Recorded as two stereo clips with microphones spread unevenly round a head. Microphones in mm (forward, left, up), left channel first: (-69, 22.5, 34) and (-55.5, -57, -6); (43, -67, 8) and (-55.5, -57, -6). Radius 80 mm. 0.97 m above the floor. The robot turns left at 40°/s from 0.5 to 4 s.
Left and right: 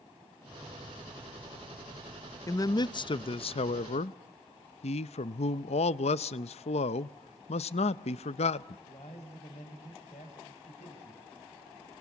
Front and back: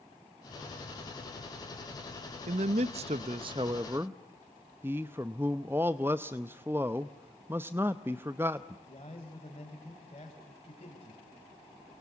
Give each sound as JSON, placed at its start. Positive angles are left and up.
{"t": 2.5, "sound": "a man speaking", "azimuth_deg": 160, "distance_m": 0.6}
{"t": 8.9, "sound": "a man speaking", "azimuth_deg": 55, "distance_m": 4.5}